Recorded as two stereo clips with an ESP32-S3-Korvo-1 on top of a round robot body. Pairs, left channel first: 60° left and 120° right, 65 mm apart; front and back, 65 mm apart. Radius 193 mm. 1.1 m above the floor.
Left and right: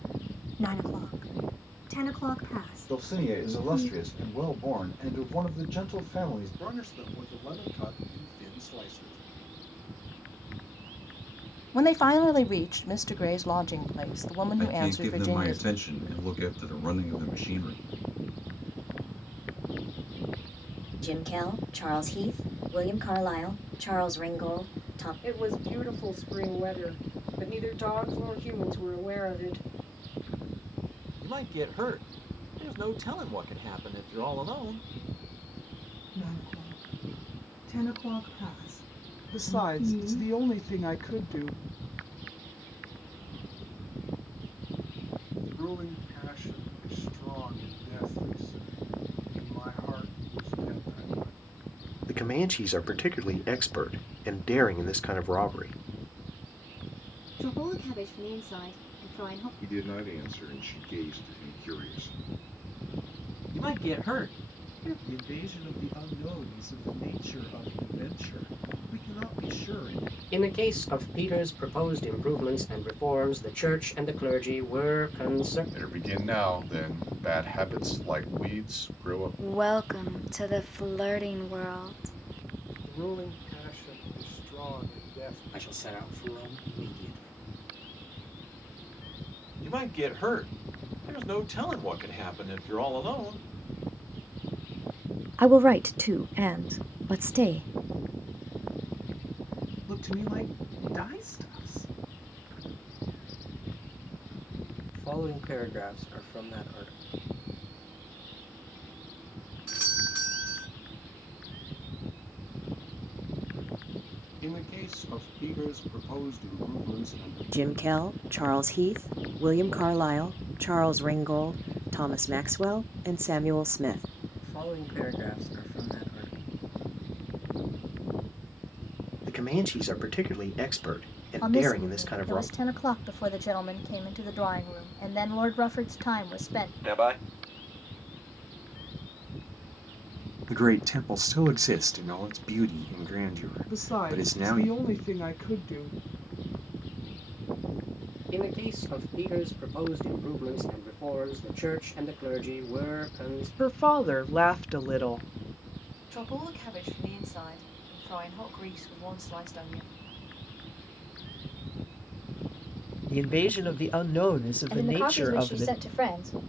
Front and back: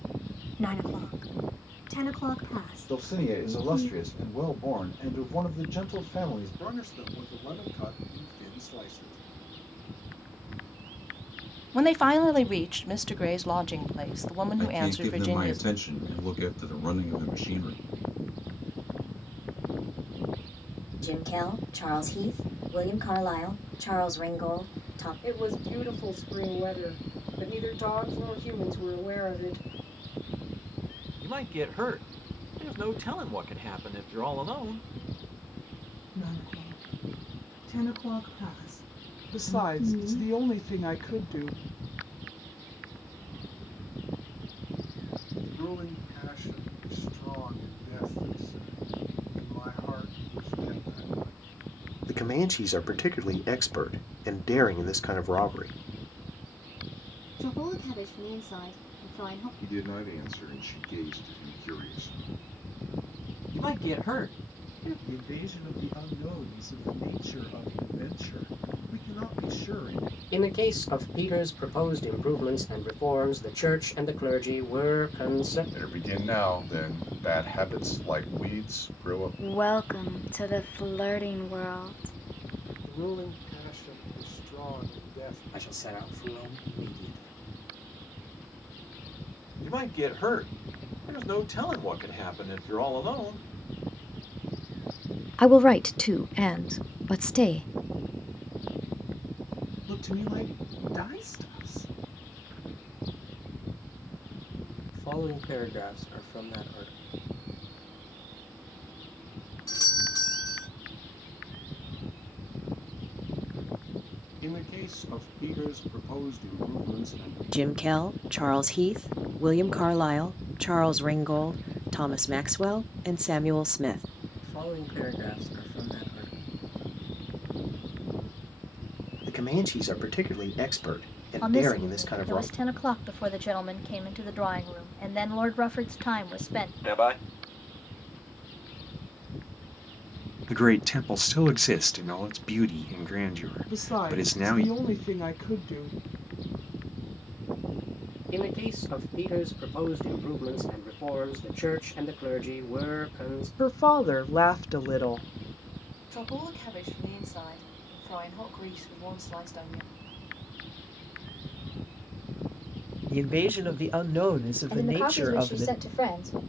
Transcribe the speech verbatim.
Nine o'clock. Ten o'clock passed. Dulcinea is illustrious and well-born, and of one of the gentle families. Garnish them with the lemon cut in thin slices. When they finally reached Mister Gray's lodging place, the woman who I answered Virginia's... I can't give them my attention and look after the running of the machinery. Jim Kell, Charles Heath, William Carlyle, Charles Ringgold, Tom... It was beautiful spring weather, but neither dogs nor humans were aware of it. You might get hurt. There's no telling what could happen if you're all alone. Nine o'clock. Ten o'clock passed. Besides, mm-hmm. It's the only thing I could do. Ruling passion was strong in death, they say, and my heart was dead that night. The Comanches are particularly expert and daring in this kind of robbery. Drop all the cabbage from the inside and fry in hot... He did not answer, and she gazed at him curiously. You might get hurt. The invasion of the unknown is of the nature of adventure. We cannot be sure in it. In the case of Peter's proposed improvements and reforms, the church and the clergy were concerned. Better begin now, then. Bad habits, like weeds, grow up. Welcome to the flirting world. The ruling passion was strong in death. I shall set out for Rome immediately. You might get hurt. There's no telling what could happen if you're all alone. I will write, too, and... But stay. Look to me like dye-stuffs. The following paragraphs are from that article. In the case of Peter's proposed improvements and... Jim Kell, Charles Heath, William Carlyle, Charles Ringgold, Thomas Maxwell, and Samuel Smith. The following paragraphs are from that article. The Comanches are particularly expert and On daring this in this kind of robbery. It was ten o'clock before the gentlemen came into the drawing room, and then Lord Rufford's time was spent. Stand by. The great temple still exists in all its beauty and grandeur. Besides, but it's, now... it's the only thing I could do. In the case of Peter's proposed improvements and reforms, the church and the clergy were cons... Her father laughed a little. Chop all the cabbage from the inside and fry in hot grease with one sliced onion. The invasion of the unknown is of and the nature of... And in the copies which she sent to friends,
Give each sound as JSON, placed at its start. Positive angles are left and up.
{"t": 0.6, "sound": "a woman speaking", "azimuth_deg": 65, "distance_m": 0.7}
{"t": 2.9, "sound": "a man speaking", "azimuth_deg": -15, "distance_m": 1.6}
{"t": 6.6, "sound": "a man speaking", "azimuth_deg": -20, "distance_m": 1.5}
{"t": 11.7, "sound": "a woman speaking", "azimuth_deg": 90, "distance_m": 0.6}
{"t": 14.6, "sound": "a man speaking", "azimuth_deg": 10, "distance_m": 1.7}
{"t": 21.0, "sound": "a woman speaking", "azimuth_deg": -25, "distance_m": 2.5}
{"t": 25.2, "sound": "a woman speaking", "azimuth_deg": -10, "distance_m": 3.0}
{"t": 31.2, "sound": "a man speaking", "azimuth_deg": -115, "distance_m": 0.6}
{"t": 36.1, "sound": "a woman speaking", "azimuth_deg": 15, "distance_m": 2.0}
{"t": 39.3, "sound": "a woman speaking", "azimuth_deg": 25, "distance_m": 1.0}
{"t": 45.5, "sound": "a man speaking", "azimuth_deg": -15, "distance_m": 4.0}
{"t": 52.1, "sound": "a man speaking", "azimuth_deg": -5, "distance_m": 0.9}
{"t": 57.4, "sound": "a woman speaking", "azimuth_deg": 5, "distance_m": 2.5}
{"t": 59.6, "sound": "a man speaking", "azimuth_deg": 5, "distance_m": 3.0}
{"t": 63.5, "sound": "a man speaking", "azimuth_deg": 5, "distance_m": 3.5}
{"t": 65.0, "sound": "a man speaking", "azimuth_deg": 15, "distance_m": 2.0}
{"t": 70.3, "sound": "a man speaking", "azimuth_deg": -15, "distance_m": 1.4}
{"t": 75.7, "sound": "a man speaking", "azimuth_deg": -40, "distance_m": 1.7}
{"t": 79.4, "sound": "a woman speaking", "azimuth_deg": -35, "distance_m": 0.7}
{"t": 82.9, "sound": "a man speaking", "azimuth_deg": 0, "distance_m": 1.1}
{"t": 85.5, "sound": "a man speaking", "azimuth_deg": -10, "distance_m": 3.5}
{"t": 89.6, "sound": "a man speaking", "azimuth_deg": -25, "distance_m": 1.7}
{"t": 95.4, "sound": "a woman speaking", "azimuth_deg": -75, "distance_m": 0.5}
{"t": 99.9, "sound": "a woman speaking", "azimuth_deg": 0, "distance_m": 3.5}
{"t": 104.9, "sound": "a man speaking", "azimuth_deg": -15, "distance_m": 0.9}
{"t": 109.7, "sound": "a doorbell", "azimuth_deg": -15, "distance_m": 3.5}
{"t": 114.4, "sound": "a man speaking", "azimuth_deg": 15, "distance_m": 2.5}
{"t": 117.5, "sound": "a woman speaking", "azimuth_deg": -110, "distance_m": 0.7}
{"t": 124.4, "sound": "a man speaking", "azimuth_deg": 10, "distance_m": 2.0}
{"t": 129.2, "sound": "a man speaking", "azimuth_deg": -15, "distance_m": 1.2}
{"t": 131.4, "sound": "a woman speaking", "azimuth_deg": 75, "distance_m": 0.7}
{"t": 136.8, "sound": "a man speaking", "azimuth_deg": -55, "distance_m": 0.7}
{"t": 140.5, "sound": "a man speaking", "azimuth_deg": -90, "distance_m": 0.6}
{"t": 143.7, "sound": "a woman speaking", "azimuth_deg": 15, "distance_m": 1.5}
{"t": 148.3, "sound": "a man speaking", "azimuth_deg": -50, "distance_m": 1.0}
{"t": 153.6, "sound": "a woman speaking", "azimuth_deg": -20, "distance_m": 0.5}
{"t": 156.1, "sound": "a woman speaking", "azimuth_deg": -25, "distance_m": 2.5}
{"t": 163.1, "sound": "a man speaking", "azimuth_deg": 125, "distance_m": 0.7}
{"t": 164.7, "sound": "a woman speaking", "azimuth_deg": -20, "distance_m": 2.5}